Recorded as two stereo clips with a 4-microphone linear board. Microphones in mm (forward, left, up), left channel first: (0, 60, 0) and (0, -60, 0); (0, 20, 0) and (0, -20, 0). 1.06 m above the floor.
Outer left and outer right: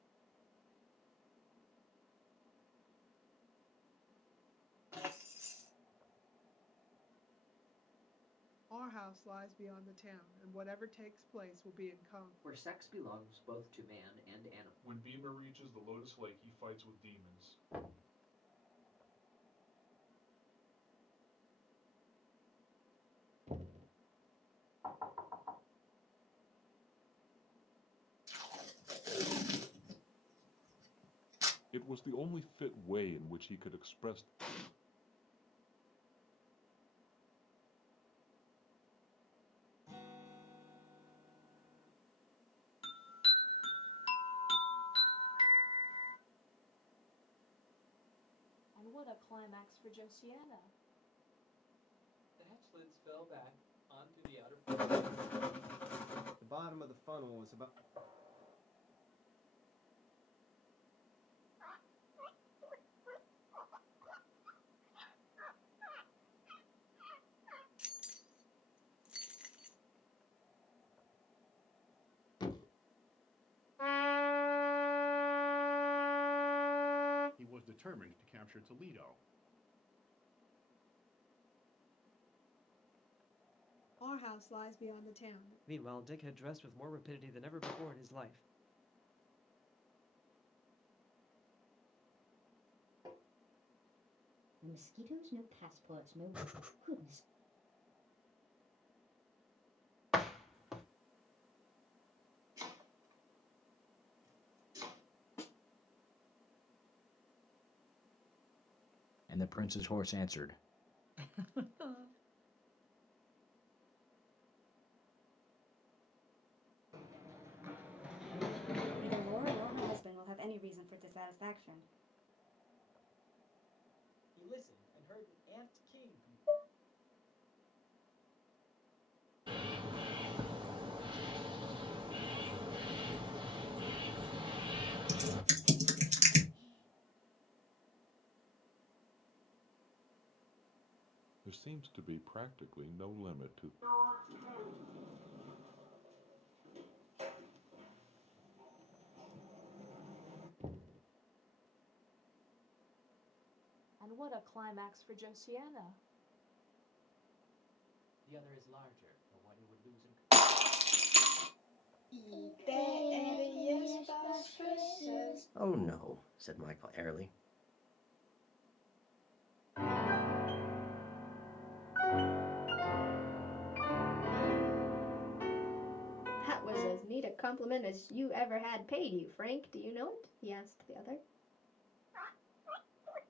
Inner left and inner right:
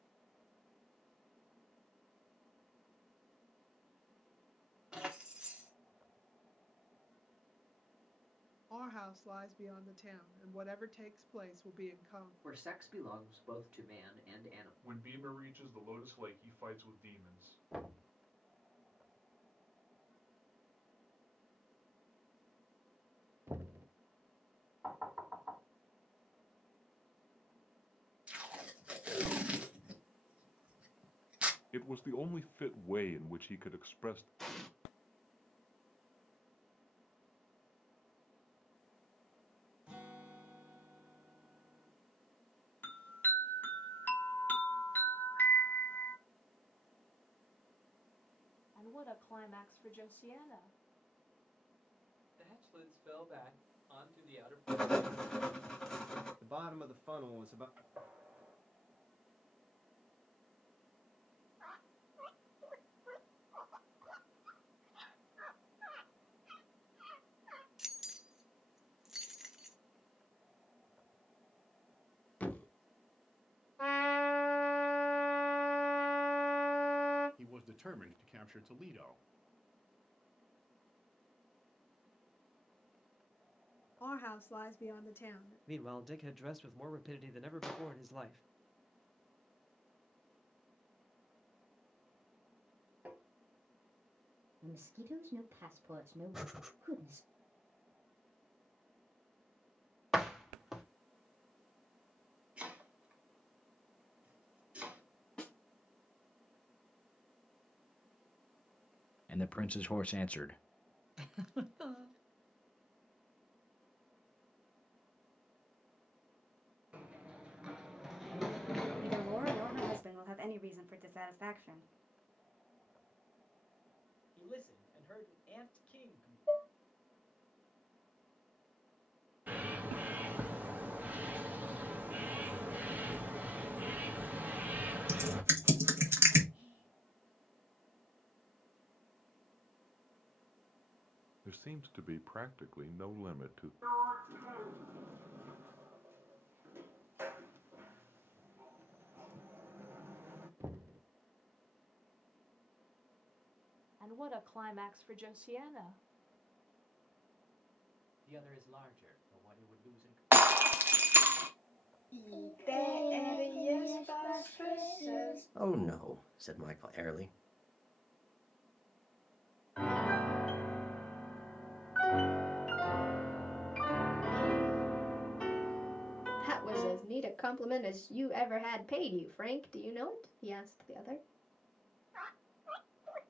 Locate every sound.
4.9 s keys jangling: 20° right (ahead or behind), 1.4 m
8.7 s a woman speaking: 5° right (ahead or behind), 0.8 m
12.4 s a man speaking: 30° right (ahead or behind), 1.9 m
14.8 s a man speaking: 55° right (ahead or behind), 2.0 m
17.7 s knocking: 15° right (ahead or behind), 1.9 m
23.5 s knocking: 75° right (ahead or behind), 0.6 m
24.8 s knocking: 20° right (ahead or behind), 2.5 m
28.3 s tape being pulled: 30° right (ahead or behind), 1.5 m
31.7 s a man speaking: 50° left (ahead or behind), 0.6 m
34.4 s an explosion: 10° left (ahead or behind), 0.9 m
39.9 s a guitar: 25° right (ahead or behind), 2.5 m
42.8 s a chime: 50° left (ahead or behind), 1.8 m
48.8 s a woman speaking: 45° left (ahead or behind), 2.0 m
52.4 s a man speaking: 35° right (ahead or behind), 2.0 m
54.7 s writing: 10° left (ahead or behind), 1.7 m
56.4 s a man speaking: 30° right (ahead or behind), 0.9 m
57.8 s a gunshot: 40° right (ahead or behind), 1.8 m
61.6 s a squeak: 10° right (ahead or behind), 0.5 m
67.8 s keys jangling: 10° right (ahead or behind), 0.7 m
72.4 s a thud: 40° left (ahead or behind), 0.9 m
73.8 s a trumpet: 10° left (ahead or behind), 1.9 m
77.4 s a man speaking: 10° right (ahead or behind), 0.9 m
84.0 s a woman speaking: 60° left (ahead or behind), 0.9 m
85.7 s a man speaking: centre (ahead or behind), 0.8 m
87.6 s an explosion: 10° left (ahead or behind), 0.9 m
93.0 s tapping: 35° right (ahead or behind), 1.4 m
94.6 s a woman speaking: 80° right, 1.3 m
96.3 s breathing: 10° right (ahead or behind), 1.0 m
100.1 s a door slam: 5° right (ahead or behind), 1.2 m
102.6 s chopping: 30° right (ahead or behind), 2.5 m
105.4 s a snare drum: 20° left (ahead or behind), 1.7 m
109.3 s a man speaking: 30° left (ahead or behind), 0.6 m
111.2 s a giggle: 15° right (ahead or behind), 0.7 m
116.9 s running footsteps: 30° right (ahead or behind), 1.2 m; by 120.0 s 25° left (ahead or behind), 1.6 m
119.0 s a woman speaking: 50° right (ahead or behind), 1.4 m
124.4 s a man speaking: 30° left (ahead or behind), 1.5 m
126.5 s dishes clattering: 20° right (ahead or behind), 1.3 m
129.5 s a bird: 45° right (ahead or behind), 1.0 m
135.1 s typing on a keyboard: 80° right, 1.2 m
136.5 s whispering: 30° right (ahead or behind), 2.5 m
141.4 s a man speaking: 55° right (ahead or behind), 0.5 m
143.8 s a sliding door: 65° right (ahead or behind), 0.9 m
150.6 s knocking: 70° right (ahead or behind), 0.6 m
154.0 s a woman speaking: 30° right (ahead or behind), 0.8 m
158.3 s a man speaking: 30° right (ahead or behind), 2.5 m
160.3 s breaking glass: 60° right (ahead or behind), 0.9 m
162.1 s singing: 55° left (ahead or behind), 1.0 m
165.6 s a man speaking: 5° left (ahead or behind), 0.9 m
169.8 s a piano: 20° left (ahead or behind), 1.5 m
176.4 s a woman speaking: 20° left (ahead or behind), 1.8 m
182.1 s a squeak: 15° right (ahead or behind), 0.6 m